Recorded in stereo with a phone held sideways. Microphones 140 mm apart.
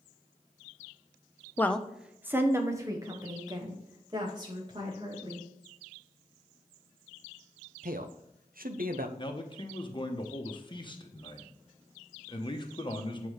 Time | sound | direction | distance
1.6 | a woman speaking | 15° left (ahead or behind) | 0.6 m
7.8 | a man speaking | 85° right | 0.8 m
9.2 | a man speaking | 35° left (ahead or behind) | 1.2 m